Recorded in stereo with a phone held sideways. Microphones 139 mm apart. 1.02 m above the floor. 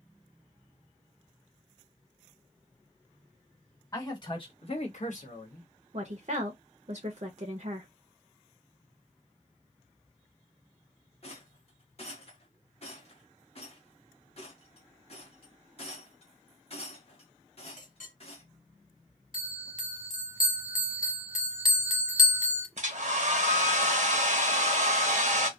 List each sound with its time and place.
3.9 s a man speaking: 25° left (ahead or behind), 1.5 m; by 5.7 s 85° left, 1.2 m
5.9 s a woman speaking: 55° right (ahead or behind), 0.6 m
11.2 s a rattle: 50° left (ahead or behind), 1.0 m
17.8 s a clink: 75° left (ahead or behind), 1.4 m
19.3 s a bell: 40° right (ahead or behind), 1.1 m
22.8 s a hair dryer: 60° right (ahead or behind), 0.7 m